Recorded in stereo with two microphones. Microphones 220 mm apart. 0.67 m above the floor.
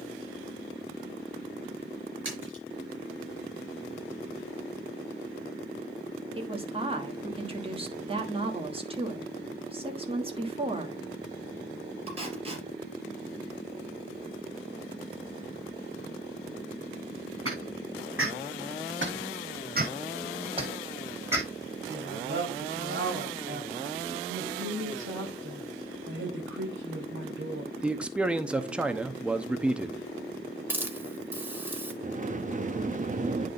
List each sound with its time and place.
2.2 s a splash: 60° right (ahead or behind), 4.5 m
6.3 s a woman speaking: 25° right (ahead or behind), 1.4 m
12.1 s tape being pulled: 25° right (ahead or behind), 3 m
17.4 s footsteps: 75° right (ahead or behind), 2.5 m; by 21.5 s 5° right (ahead or behind), 1.8 m
21.9 s a man speaking: 50° right (ahead or behind), 4 m
24.3 s a woman speaking: 60° right (ahead or behind), 4 m
27.8 s a man speaking: 5° right (ahead or behind), 0.7 m
30.7 s a hiss: 10° right (ahead or behind), 1.2 m
32.0 s a sliding door: 35° right (ahead or behind), 0.5 m